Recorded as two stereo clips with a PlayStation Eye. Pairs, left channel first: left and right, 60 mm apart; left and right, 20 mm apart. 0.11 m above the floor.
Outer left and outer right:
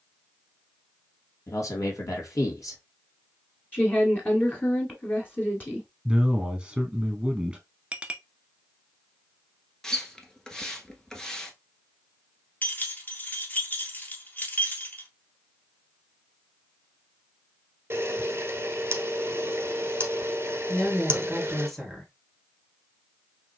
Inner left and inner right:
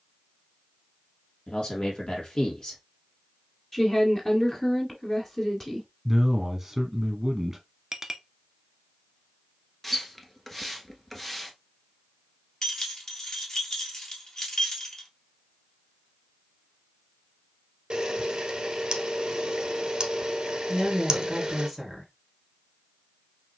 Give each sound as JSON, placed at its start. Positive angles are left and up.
{"t": 1.5, "sound": "a man speaking", "side_deg": 65, "distance_m": 3.5}
{"t": 3.7, "sound": "a woman speaking", "side_deg": 30, "distance_m": 1.3}
{"t": 6.0, "sound": "a man speaking", "side_deg": -10, "distance_m": 1.5}
{"t": 7.9, "sound": "a clink", "side_deg": -20, "distance_m": 0.7}
{"t": 9.8, "sound": "a splash", "side_deg": 10, "distance_m": 1.1}
{"t": 12.6, "sound": "keys jangling", "side_deg": 30, "distance_m": 1.4}
{"t": 17.9, "sound": "a camera shutter", "side_deg": -40, "distance_m": 1.1}
{"t": 20.7, "sound": "a woman speaking", "side_deg": 0, "distance_m": 2.0}